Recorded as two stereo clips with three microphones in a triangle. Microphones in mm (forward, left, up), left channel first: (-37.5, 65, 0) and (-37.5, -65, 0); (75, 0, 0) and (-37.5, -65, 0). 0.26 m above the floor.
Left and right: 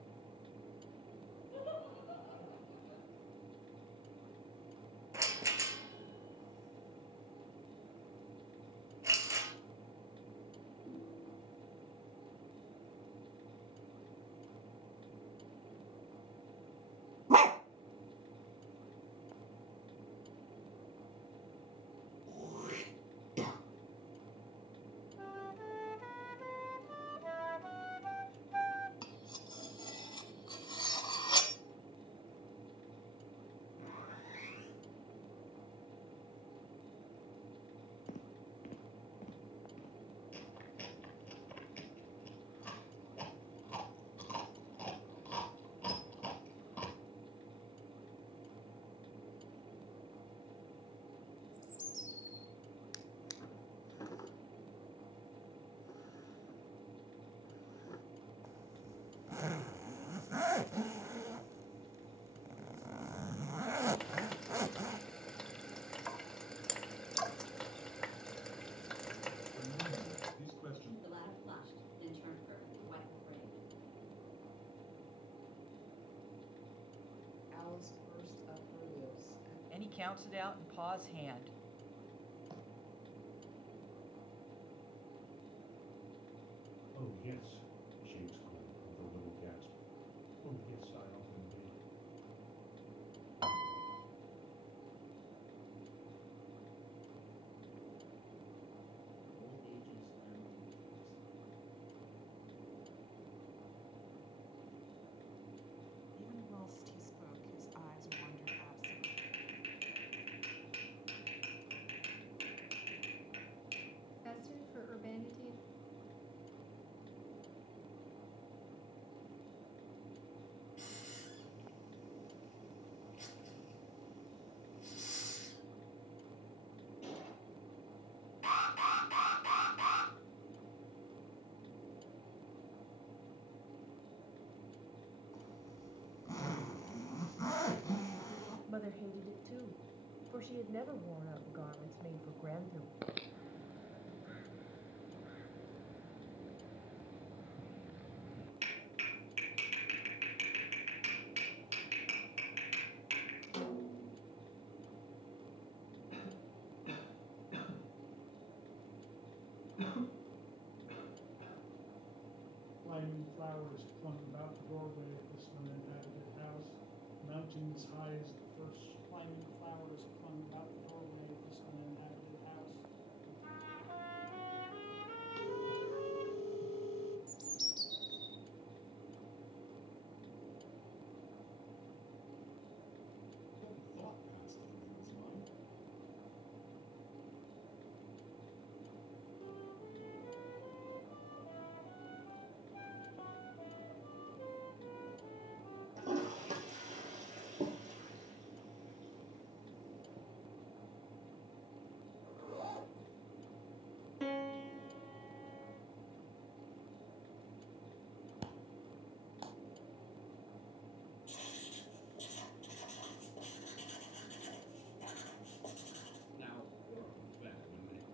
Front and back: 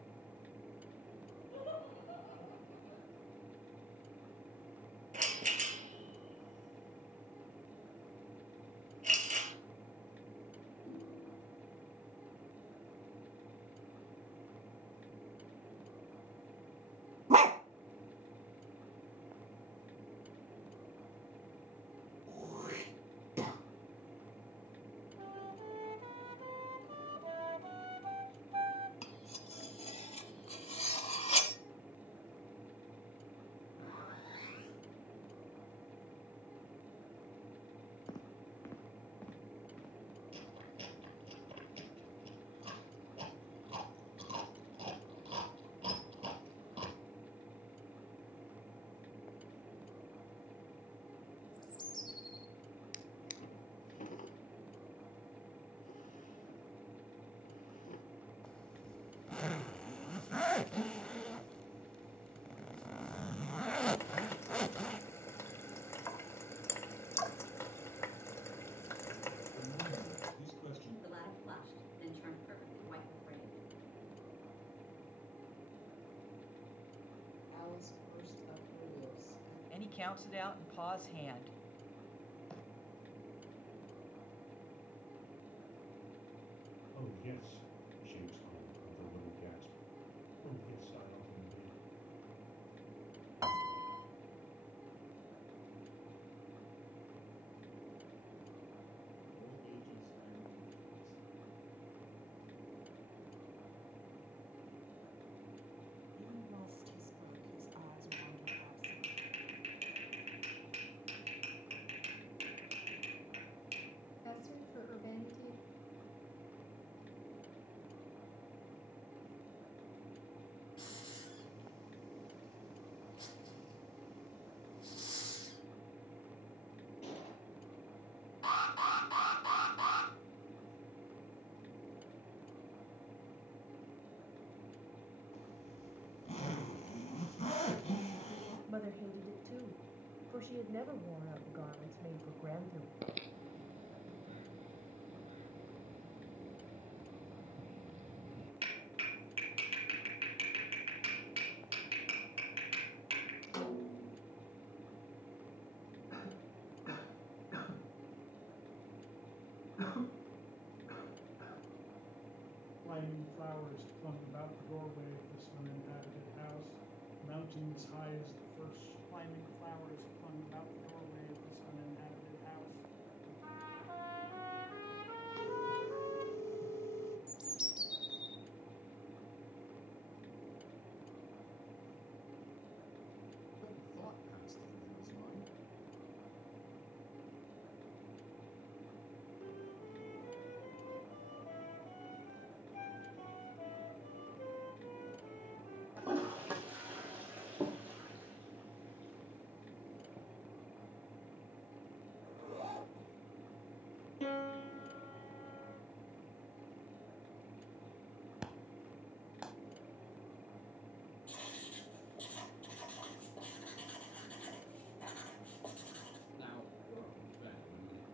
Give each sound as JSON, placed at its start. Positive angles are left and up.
{"t": 1.5, "sound": "laughter", "azimuth_deg": 55, "distance_m": 6.5}
{"t": 5.1, "sound": "a rattle", "azimuth_deg": -155, "distance_m": 0.9}
{"t": 10.9, "sound": "a ringtone", "azimuth_deg": -30, "distance_m": 3.5}
{"t": 17.3, "sound": "a dog barking", "azimuth_deg": -120, "distance_m": 0.5}
{"t": 22.3, "sound": "throat clearing", "azimuth_deg": -80, "distance_m": 3.0}
{"t": 25.2, "sound": "a flute", "azimuth_deg": -175, "distance_m": 0.7}
{"t": 29.0, "sound": "cutlery clinking", "azimuth_deg": 45, "distance_m": 1.1}
{"t": 33.8, "sound": "a zipper", "azimuth_deg": 80, "distance_m": 2.5}
{"t": 38.1, "sound": "footsteps", "azimuth_deg": 80, "distance_m": 0.9}
{"t": 40.3, "sound": "chewing", "azimuth_deg": 170, "distance_m": 4.0}
{"t": 45.9, "sound": "a squeak", "azimuth_deg": -150, "distance_m": 2.5}
{"t": 51.5, "sound": "a bird", "azimuth_deg": 85, "distance_m": 1.6}
{"t": 52.9, "sound": "a drawer", "azimuth_deg": 30, "distance_m": 0.5}
{"t": 58.4, "sound": "a zipper", "azimuth_deg": -45, "distance_m": 0.6}
{"t": 64.0, "sound": "a running tap", "azimuth_deg": 15, "distance_m": 0.7}
{"t": 69.5, "sound": "a man speaking", "azimuth_deg": 15, "distance_m": 3.0}
{"t": 71.0, "sound": "a woman speaking", "azimuth_deg": -45, "distance_m": 4.5}
{"t": 77.5, "sound": "a woman speaking", "azimuth_deg": -10, "distance_m": 4.5}
{"t": 79.7, "sound": "a man speaking", "azimuth_deg": -30, "distance_m": 0.9}
{"t": 82.5, "sound": "a bird", "azimuth_deg": -50, "distance_m": 1.1}
{"t": 86.9, "sound": "a man speaking", "azimuth_deg": 50, "distance_m": 6.0}
{"t": 93.4, "sound": "a piano", "azimuth_deg": -100, "distance_m": 0.7}
{"t": 99.3, "sound": "a man speaking", "azimuth_deg": 55, "distance_m": 6.5}
{"t": 106.2, "sound": "a woman speaking", "azimuth_deg": -175, "distance_m": 2.0}
{"t": 108.1, "sound": "a clap", "azimuth_deg": -125, "distance_m": 3.0}
{"t": 114.2, "sound": "a woman speaking", "azimuth_deg": 10, "distance_m": 1.4}
{"t": 120.8, "sound": "a hiss", "azimuth_deg": 75, "distance_m": 6.0}
{"t": 127.0, "sound": "a gunshot", "azimuth_deg": 60, "distance_m": 7.5}
{"t": 128.4, "sound": "an alarm", "azimuth_deg": 80, "distance_m": 3.5}
{"t": 135.3, "sound": "a zipper", "azimuth_deg": 30, "distance_m": 2.0}
{"t": 138.7, "sound": "a woman speaking", "azimuth_deg": -120, "distance_m": 1.1}
{"t": 143.0, "sound": "breathing", "azimuth_deg": -170, "distance_m": 1.0}
{"t": 148.6, "sound": "a clap", "azimuth_deg": -115, "distance_m": 3.0}
{"t": 153.5, "sound": "a snare drum", "azimuth_deg": 90, "distance_m": 2.5}
{"t": 156.1, "sound": "a cough", "azimuth_deg": 95, "distance_m": 2.5}
{"t": 162.8, "sound": "a man speaking", "azimuth_deg": -45, "distance_m": 3.5}
{"t": 169.1, "sound": "a man speaking", "azimuth_deg": 95, "distance_m": 2.5}
{"t": 173.4, "sound": "a trumpet", "azimuth_deg": -85, "distance_m": 5.5}
{"t": 175.4, "sound": "a phone ringing", "azimuth_deg": 95, "distance_m": 1.5}
{"t": 177.3, "sound": "a bird", "azimuth_deg": -70, "distance_m": 1.0}
{"t": 183.6, "sound": "a man speaking", "azimuth_deg": 85, "distance_m": 3.0}
{"t": 189.4, "sound": "a flute", "azimuth_deg": 50, "distance_m": 2.5}
{"t": 196.0, "sound": "a toilet flushing", "azimuth_deg": -75, "distance_m": 3.5}
{"t": 202.3, "sound": "a zipper", "azimuth_deg": -130, "distance_m": 2.5}
{"t": 204.2, "sound": "a piano", "azimuth_deg": 0, "distance_m": 2.0}
{"t": 208.4, "sound": "an explosion", "azimuth_deg": -65, "distance_m": 0.6}
{"t": 211.3, "sound": "writing", "azimuth_deg": 110, "distance_m": 2.0}
{"t": 216.4, "sound": "a man speaking", "azimuth_deg": 80, "distance_m": 6.5}